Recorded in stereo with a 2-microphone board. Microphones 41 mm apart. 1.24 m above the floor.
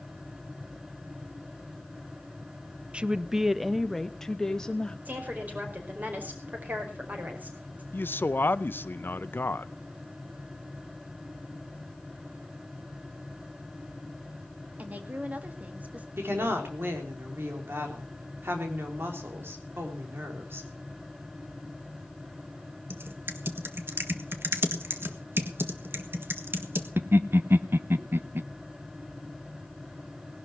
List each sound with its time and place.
2.9 s a woman speaking: 30° right (ahead or behind), 0.7 m; by 5.0 s 15° left (ahead or behind), 1.7 m
5.0 s a woman speaking: 45° right (ahead or behind), 5 m
7.9 s a man speaking: 55° left (ahead or behind), 0.7 m
14.8 s a woman speaking: 35° right (ahead or behind), 2.0 m
16.2 s a woman speaking: 65° right (ahead or behind), 3.5 m
22.9 s typing on a keyboard: 65° right (ahead or behind), 1.4 m
27.0 s laughter: 65° right (ahead or behind), 0.9 m